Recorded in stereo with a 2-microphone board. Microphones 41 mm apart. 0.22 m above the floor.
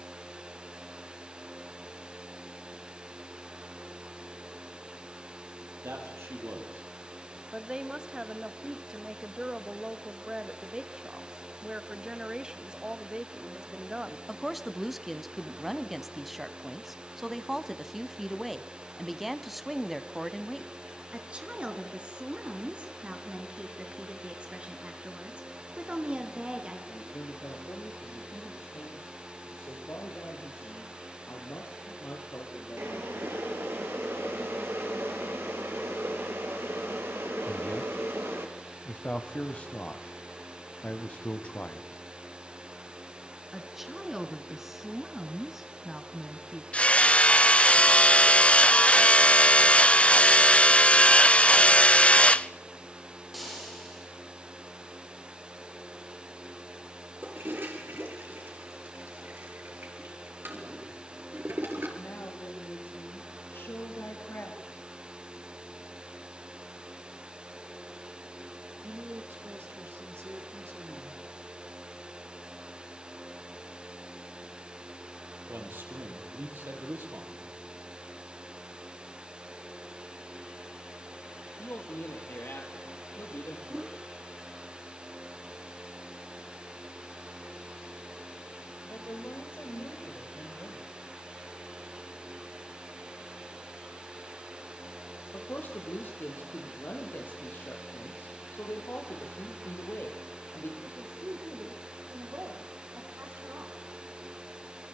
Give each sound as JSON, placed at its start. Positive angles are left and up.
{"t": 5.8, "sound": "a man speaking", "side_deg": -75, "distance_m": 7.0}
{"t": 7.5, "sound": "a woman speaking", "side_deg": -20, "distance_m": 1.0}
{"t": 14.3, "sound": "a woman speaking", "side_deg": -5, "distance_m": 1.4}
{"t": 21.1, "sound": "a woman speaking", "side_deg": -30, "distance_m": 3.0}
{"t": 26.9, "sound": "a man speaking", "side_deg": 65, "distance_m": 5.0}
{"t": 32.8, "sound": "boiling", "side_deg": -80, "distance_m": 3.5}
{"t": 37.5, "sound": "a man speaking", "side_deg": 35, "distance_m": 1.5}
{"t": 43.5, "sound": "a woman speaking", "side_deg": -5, "distance_m": 2.0}
{"t": 46.7, "sound": "hammering", "side_deg": 30, "distance_m": 0.6}
{"t": 53.3, "sound": "frying", "side_deg": -5, "distance_m": 7.5}
{"t": 57.2, "sound": "a toilet flushing", "side_deg": -60, "distance_m": 4.5}
{"t": 62.0, "sound": "a woman speaking", "side_deg": 65, "distance_m": 5.5}
{"t": 68.8, "sound": "a woman speaking", "side_deg": -75, "distance_m": 5.0}
{"t": 75.5, "sound": "a man speaking", "side_deg": -60, "distance_m": 6.5}
{"t": 81.6, "sound": "a man speaking", "side_deg": 60, "distance_m": 4.5}
{"t": 83.7, "sound": "a whoosh", "side_deg": -15, "distance_m": 1.3}
{"t": 88.8, "sound": "a woman speaking", "side_deg": 65, "distance_m": 6.0}
{"t": 95.3, "sound": "a woman speaking", "side_deg": 50, "distance_m": 6.5}
{"t": 100.8, "sound": "a woman speaking", "side_deg": -70, "distance_m": 10.0}